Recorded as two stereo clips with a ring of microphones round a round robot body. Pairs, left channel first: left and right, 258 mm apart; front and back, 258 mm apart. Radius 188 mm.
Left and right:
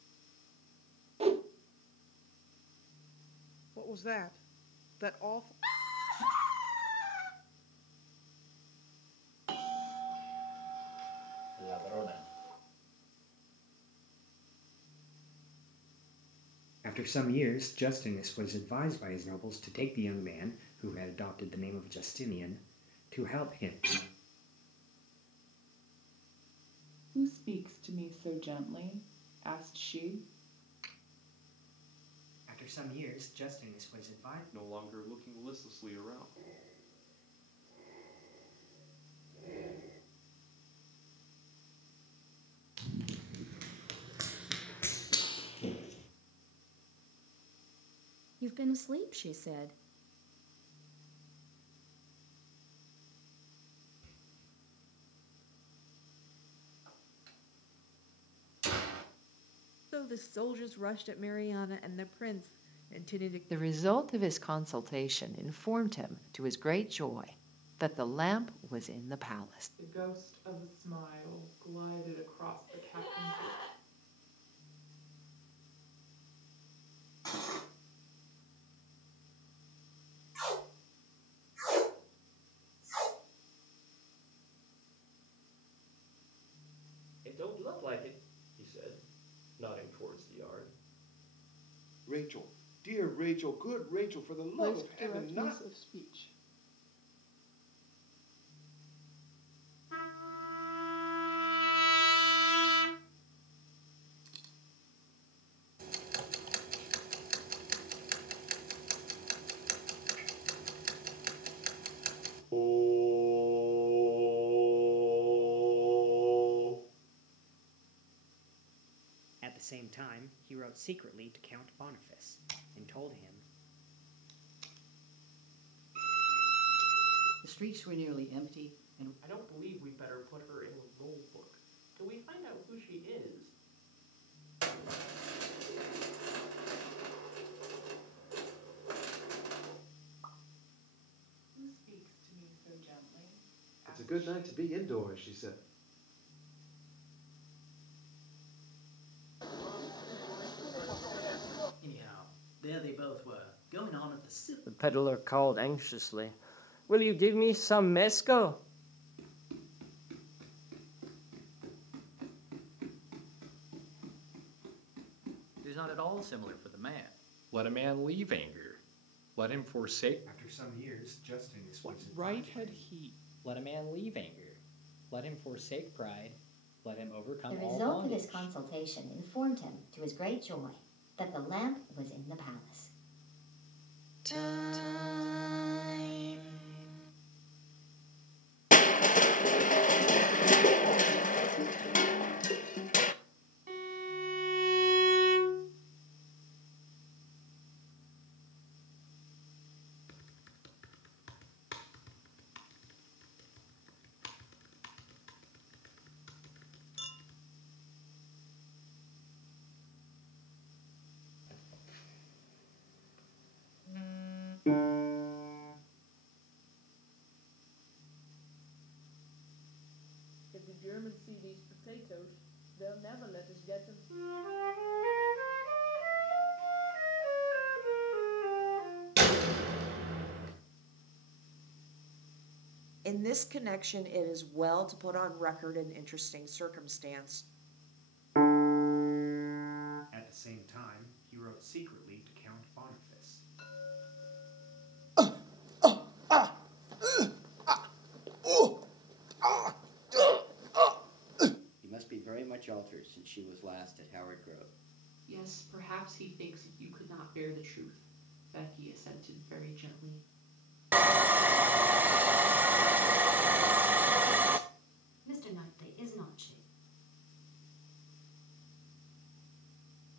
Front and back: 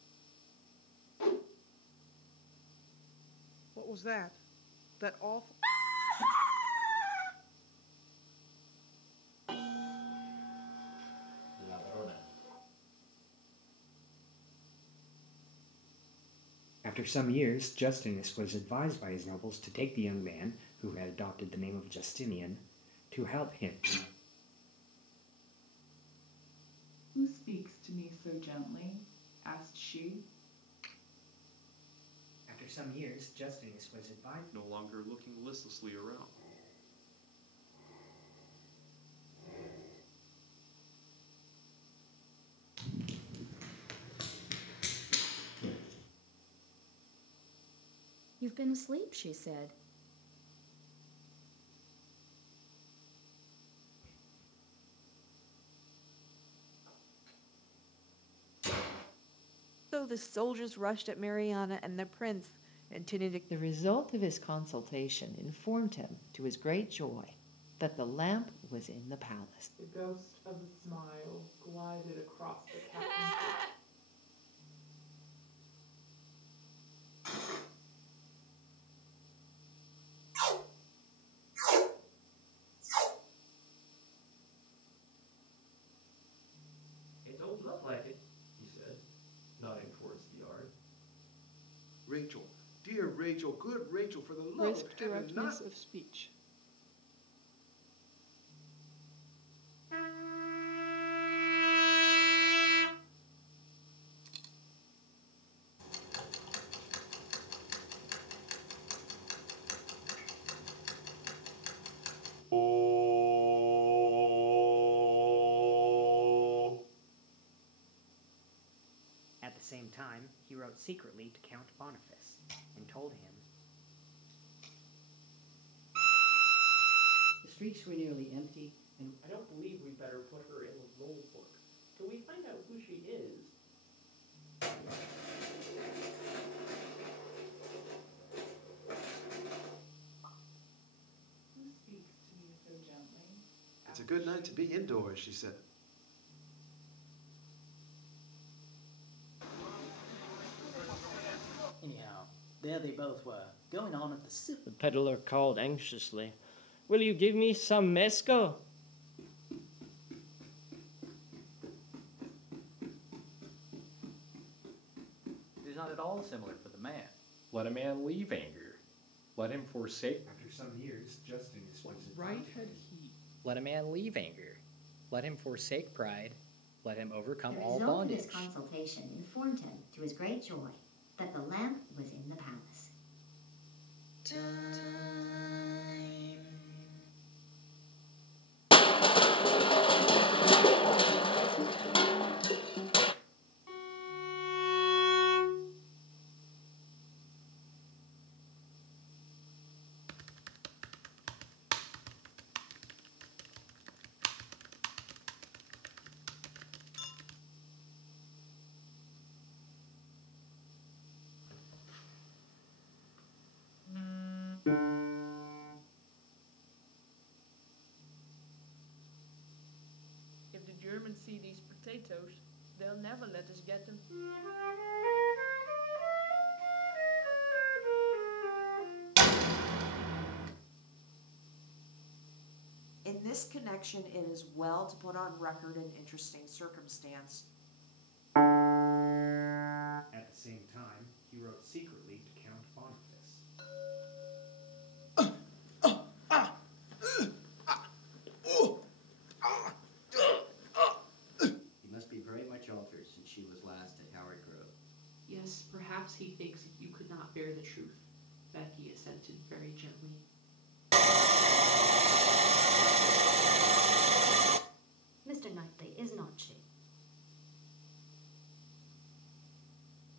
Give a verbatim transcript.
What was that? That awful... Ladrona. After some years, Justinus was advised by his nobles to take the young man, who had adopted the name of Justinian, to help him. "Who speaks to me so gently?" asked she. After some years, Justinus was advised... No longer looking listlessly around. "You've been asleep," she said. So the soldiers rushed at Mariana, and the prince intended to... The result of his consultation informed him, to his great joy, that the lamp was in the palace. The ghost of a smile glided across the captain's face. "It don't look like it," he said, nodding towards the yard. "Rachel, dear Rachel, good Rachel, for the love of heaven, not..." of speech. At the same time, he wrote secretly to Count Boniface, and told him, "The streets were nearly empty, and I don't believe we'd better put her in the roll book till we find out who she is." "Who speaks to me so gently?" "It's a good night to be indoors," she said. Anyhow, there they both were, going on at the sip. The peddler called anxiously, "Will you give me some mesco?" It is not at all similar for the man. Let a man leave anger. Let him forsake... After some years, Justinus was advised... What right had he? Let a man leave anger. Let him forsake pride. Let him overcome all bondage. The result of his consultation informed him, to his great joy, that the lamp was in the palace. Time. If the Germans see these potatoes, they'll never let us get them. In this connection, it is well to put on record an interesting circumstance. At the same time, he wrote secretly to Count Boniface. He must be very much altered since she was last at Howard Grove. Yes, perhaps he thinks you could not bear the truth, Becky assented very gently. Mister Knightley is not she?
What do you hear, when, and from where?
1.2 s a whoosh: 20° right, 1.2 m
3.8 s a woman speaking: 45° left, 0.6 m
5.6 s laughter: 85° left, 1.6 m
9.5 s a bell: 90° right, 2.5 m
11.6 s a man speaking: 5° right, 4.5 m
16.8 s a man speaking: 50° left, 1.0 m
23.8 s a guitar: 5° left, 4.5 m
27.1 s a woman speaking: 20° right, 1.9 m
30.8 s a finger snap: 10° right, 5 m
32.5 s a man speaking: 115° right, 3.5 m
34.5 s a man speaking: straight behind, 1.7 m
36.4 s breathing: 30° right, 2.5 m
42.8 s running footsteps: 125° right, 1.2 m; by 46.1 s 30° left, 1.6 m
48.4 s a woman speaking: 135° right, 0.6 m
54.0 s a door slam: 60° right, 3.5 m
59.9 s a woman speaking: 90° left, 0.7 m
63.5 s a woman speaking: straight ahead, 0.7 m
69.8 s a woman speaking: 95° right, 4 m
72.7 s a gasp: 170° left, 1.6 m
77.2 s cutlery clinking: 15° left, 4.5 m
80.3 s tape being pulled: straight behind, 1.7 m
87.2 s a man speaking: 30° right, 3 m
92.1 s a man speaking: 30° left, 2.0 m
94.6 s a woman speaking: 145° left, 0.9 m
99.9 s a trumpet: 55° left, 3 m
104.2 s a dropped coin: 140° right, 0.6 m
105.8 s ticking: 35° right, 1.5 m
112.5 s singing: 165° right, 1.1 m
119.4 s a man speaking: 100° right, 0.8 m
122.5 s scissors: 70° right, 2 m
126.0 s a violin: 160° right, 0.6 m
127.4 s a man speaking: 115° right, 1.0 m
129.2 s a woman speaking: 110° right, 3 m
134.6 s keys jangling: 60° right, 2.5 m
140.2 s a pop: 60° right, 2.5 m
141.6 s a woman speaking: 115° right, 4 m
143.9 s a man speaking: straight behind, 1.7 m
149.4 s frying: 15° left, 0.7 m
151.8 s a man speaking: 75° left, 2.5 m
154.7 s a man speaking: 25° left, 0.6 m
159.2 s running footsteps: 75° right, 5 m; by 166.6 s 135° right, 4 m
165.6 s a man speaking: 95° right, 1.4 m
167.5 s a man speaking: 90° right, 1.1 m
170.3 s a man speaking: 95° right, 4 m
171.8 s a woman speaking: 35° right, 0.8 m
173.4 s a man speaking: 145° left, 0.8 m
177.5 s a woman speaking: 20° left, 4.5 m
184.2 s singing: 5° left, 0.8 m
188.7 s crushing: 60° left, 0.6 m
193.7 s a violin: 30° right, 3 m
200.1 s typing on a keyboard: 150° left, 0.5 m
207.0 s a clink: 20° left, 1.4 m
211.5 s a phone buzzing: 35° left, 1.8 m
214.7 s a piano: 25° left, 5.5 m
220.5 s a woman speaking: 170° left, 1.2 m
224.1 s a flute: 125° right, 2.5 m
229.2 s a door slam: 155° right, 1.7 m
233.1 s a woman speaking: 40° right, 1.4 m
238.3 s a piano: 155° right, 0.9 m
240.1 s a man speaking: 110° right, 1.5 m
243.6 s a chime: 75° left, 3.5 m
245.2 s a shout: 15° right, 0.7 m
251.8 s a man speaking: 30° right, 2.5 m
255.3 s a woman speaking: 125° right, 1.9 m
260.9 s sawing: 165° right, 0.6 m
265.2 s a woman speaking: 95° left, 3.5 m